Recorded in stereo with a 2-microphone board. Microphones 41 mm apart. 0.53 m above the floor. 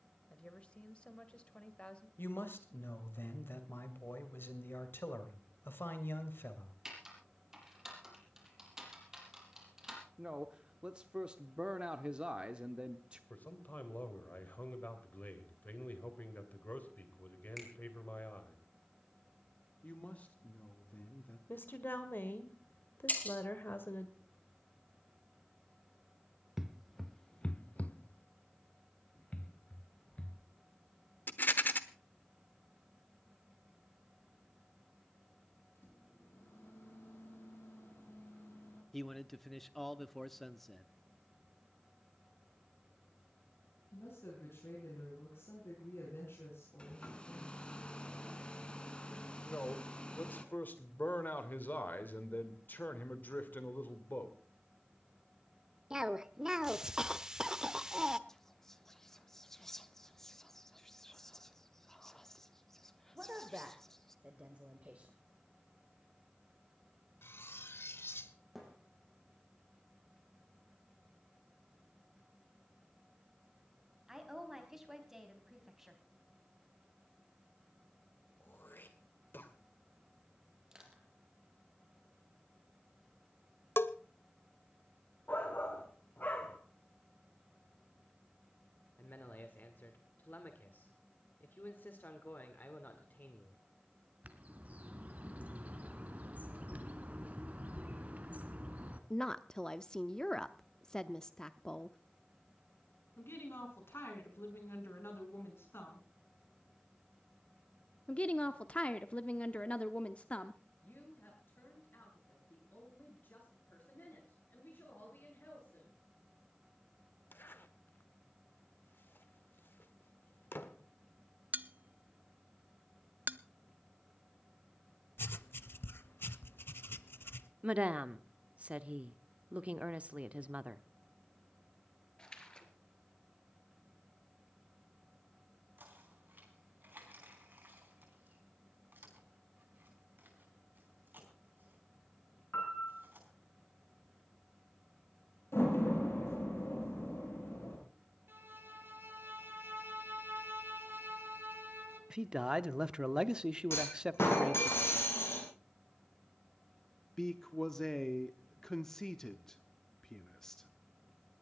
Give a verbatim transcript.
Had you ever seen so much as twenty thousand? You must know, then, that my boy was in the artillery, a fine young fellow. No, let's first burn out his eyes, and then... For some time longer, I hung about the glade, vainly hoping that the grosbeak would again favor my eye. You must know, then, that... Mister Dalmain, this letter has an... He wanted to finish all before sunset. He must have betrayed it or with some degree of interest for entertainment. No, let's first burn out his eyes and then turn him adrift in a little boat. No, no! What of that? Said Denzel impatient. I owe my fishwife day to the prefecture. And Menelaus answered, Telemachus, if you insist on going, I will not detain you. Not till I've seen Europe, said Miss Stackpole. I'm getting awful tired of living under another woman's thumb. I'm getting awful tired of living under another woman's thumb. You have turned out of us the only just person in it, and we shall all be in hell soon. Madame, said he, looking earnestly at his mother. If he died and left her a legacy, she would accept the arrangement. Beek was a conceited pianist.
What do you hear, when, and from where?
0.3 s a woman speaking: 25° left (ahead or behind), 2 m
2.2 s a man speaking: 60° left (ahead or behind), 2.5 m
6.8 s typing on a keyboard: 10° right (ahead or behind), 6 m
10.2 s a man speaking: 25° right (ahead or behind), 0.9 m
13.3 s a man speaking: 45° left (ahead or behind), 3 m
17.6 s a finger snap: centre (ahead or behind), 5.5 m
19.8 s a man speaking: 35° left (ahead or behind), 1.4 m
21.5 s a woman speaking: 55° left (ahead or behind), 1.7 m
23.1 s breaking glass: 40° left (ahead or behind), 2.5 m
26.6 s footsteps: 5° right (ahead or behind), 1.0 m; by 30.4 s 30° left (ahead or behind), 3 m
31.3 s a rattle: 50° left (ahead or behind), 1.1 m
35.8 s a microwave: 70° left (ahead or behind), 8.5 m
38.9 s a man speaking: 5° left (ahead or behind), 0.7 m
43.9 s a woman speaking: 80° left, 5.5 m
46.8 s a hair dryer: 25° left (ahead or behind), 2.0 m
49.5 s a man speaking: 50° left (ahead or behind), 2.5 m
55.9 s a cough: 15° right (ahead or behind), 1.1 m
58.3 s whispering: 10° left (ahead or behind), 1.0 m
63.1 s a woman speaking: 35° right (ahead or behind), 1.9 m
67.2 s cutlery clinking: 70° left (ahead or behind), 1.0 m
68.5 s a thud: centre (ahead or behind), 6 m
74.1 s a woman speaking: 10° right (ahead or behind), 4 m
78.4 s throat clearing: 55° left (ahead or behind), 2.5 m
80.7 s crushing: 15° right (ahead or behind), 4 m
83.8 s a bell: 65° left (ahead or behind), 0.9 m
85.3 s a shout: 45° left (ahead or behind), 1.9 m
89.0 s a man speaking: 50° left (ahead or behind), 2 m
94.2 s a bird: 40° right (ahead or behind), 1.7 m
99.1 s a woman speaking: 15° left (ahead or behind), 0.6 m
103.2 s a woman speaking: 75° left (ahead or behind), 6.5 m
108.1 s a woman speaking: 30° left (ahead or behind), 0.8 m
110.8 s a woman speaking: 55° left (ahead or behind), 9.5 m
117.3 s a zipper: 55° left (ahead or behind), 1.4 m
121.5 s a bell: 45° right (ahead or behind), 0.5 m
125.2 s writing: 65° left (ahead or behind), 0.6 m
127.6 s a woman speaking: 35° right (ahead or behind), 0.9 m
132.2 s a splash: 20° left (ahead or behind), 2.5 m
135.8 s knocking: 55° right (ahead or behind), 4.5 m
142.5 s a piano: 70° left (ahead or behind), 7.5 m
145.5 s a door slam: 85° left, 9.5 m
148.3 s a violin: 65° right (ahead or behind), 2.5 m
152.1 s a man speaking: 20° right (ahead or behind), 0.8 m
153.7 s a clunk: 85° left, 5.5 m
157.2 s a man speaking: 10° left (ahead or behind), 0.9 m